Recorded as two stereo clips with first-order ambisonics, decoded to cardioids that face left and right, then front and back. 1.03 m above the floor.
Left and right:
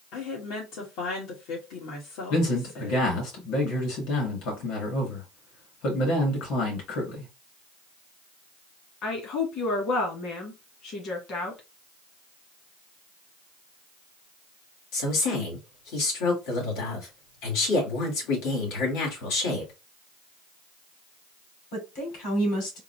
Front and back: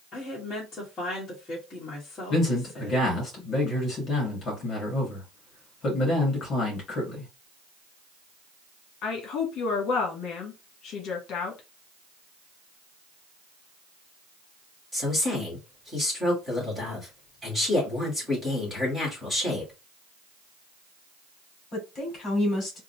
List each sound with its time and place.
0.1 s a woman speaking: 70° left, 1.5 m
2.3 s a man speaking: 60° left, 2.5 m
9.0 s a woman speaking: 40° left, 1.6 m
14.9 s a woman speaking: 95° left, 2.5 m
21.7 s a woman speaking: 60° left, 2.5 m